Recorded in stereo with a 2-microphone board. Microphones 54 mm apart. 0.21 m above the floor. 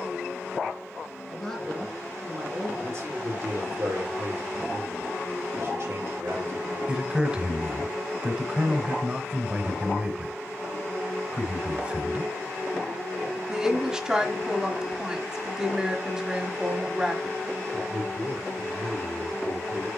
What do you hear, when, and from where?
1.3 s a man speaking: 10° left (ahead or behind), 2 m
2.8 s a man speaking: 50° right (ahead or behind), 4 m
6.9 s a man speaking: 20° right (ahead or behind), 1.2 m
13.5 s a woman speaking: 10° right (ahead or behind), 1.2 m
17.7 s a man speaking: 60° left (ahead or behind), 4.5 m